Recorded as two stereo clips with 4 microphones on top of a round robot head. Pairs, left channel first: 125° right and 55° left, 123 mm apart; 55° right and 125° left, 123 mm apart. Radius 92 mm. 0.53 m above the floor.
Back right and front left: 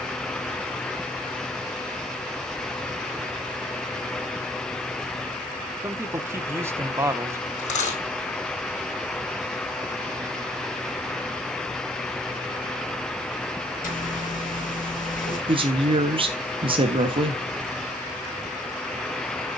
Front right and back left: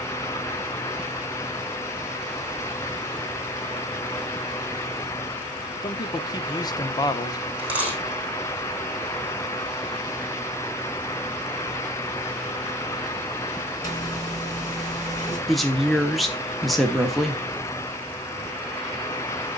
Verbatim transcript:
Some people keep yeast in bottles. Fifty years, he said roughly.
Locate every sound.
5.8 s a man speaking: 10° right, 0.9 m
7.6 s a dropped coin: 155° right, 3.5 m
13.8 s a zipper: 115° right, 4.5 m
15.5 s a woman speaking: 35° left, 1.0 m